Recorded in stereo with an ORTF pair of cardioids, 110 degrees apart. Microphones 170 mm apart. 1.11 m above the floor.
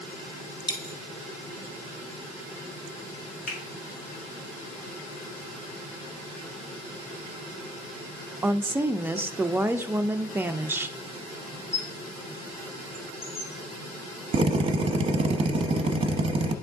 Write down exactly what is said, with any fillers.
On saying this, the wise woman vanished.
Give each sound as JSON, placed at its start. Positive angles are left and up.
{"t": 0.7, "sound": "a dropped coin", "azimuth_deg": 30, "distance_m": 2.5}
{"t": 3.5, "sound": "a finger snap", "azimuth_deg": 60, "distance_m": 3.0}
{"t": 8.4, "sound": "a woman speaking", "azimuth_deg": -10, "distance_m": 0.5}
{"t": 11.7, "sound": "a squeak", "azimuth_deg": 15, "distance_m": 1.5}
{"t": 14.3, "sound": "a drill", "azimuth_deg": -35, "distance_m": 0.8}